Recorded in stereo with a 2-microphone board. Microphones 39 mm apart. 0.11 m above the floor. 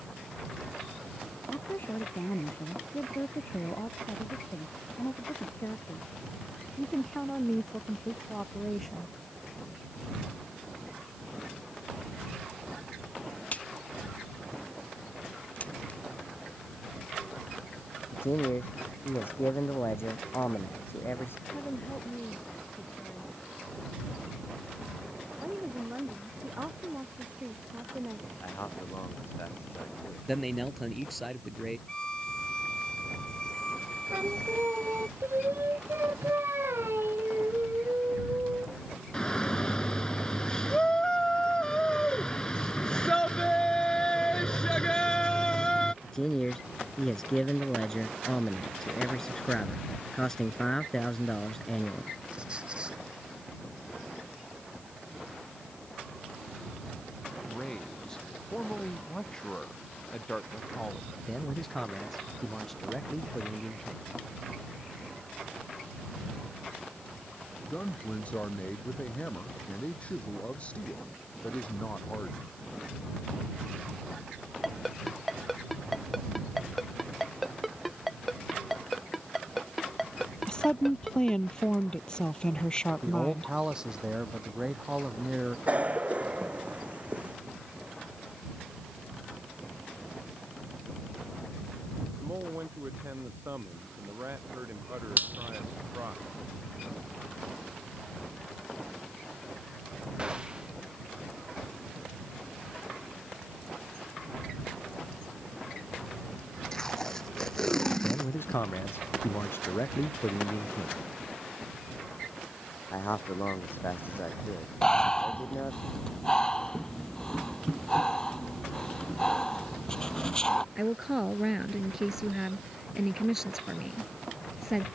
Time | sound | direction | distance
1.5 | a woman speaking | 55° left (ahead or behind) | ?
6.8 | a woman speaking | centre (ahead or behind) | ?
13.5 | a crack | 40° left (ahead or behind) | ?
18.1 | a man speaking | 70° left (ahead or behind) | ?
21.5 | a woman speaking | 30° left (ahead or behind) | ?
25.4 | a woman speaking | 35° right (ahead or behind) | ?
28.4 | a man speaking | 70° left (ahead or behind) | ?
30.3 | a man speaking | centre (ahead or behind) | ?
31.9 | a violin | 15° left (ahead or behind) | ?
34.1 | singing | 80° right | ?
39.1 | a shout | 20° left (ahead or behind) | ?
46.0 | a man speaking | 15° left (ahead or behind) | ?
52.3 | a squeak | 30° right (ahead or behind) | ?
57.5 | a man speaking | 20° left (ahead or behind) | ?
61.3 | a man speaking | 10° left (ahead or behind) | ?
67.6 | a man speaking | 35° left (ahead or behind) | ?
74.6 | a ringtone | 5° left (ahead or behind) | ?
80.5 | a woman speaking | 25° left (ahead or behind) | ?
83.0 | a man speaking | 15° right (ahead or behind) | ?
85.7 | a cough | 40° right (ahead or behind) | ?
92.2 | a man speaking | 60° right (ahead or behind) | ?
95.2 | frying | 50° right (ahead or behind) | ?
100.2 | a gunshot | 20° right (ahead or behind) | ?
106.7 | tape being pulled | 10° left (ahead or behind) | ?
108.0 | a man speaking | 75° left (ahead or behind) | ?
112.9 | a man speaking | 55° left (ahead or behind) | ?
114.8 | breathing | 20° left (ahead or behind) | ?
120.8 | a woman speaking | 10° right (ahead or behind) | ?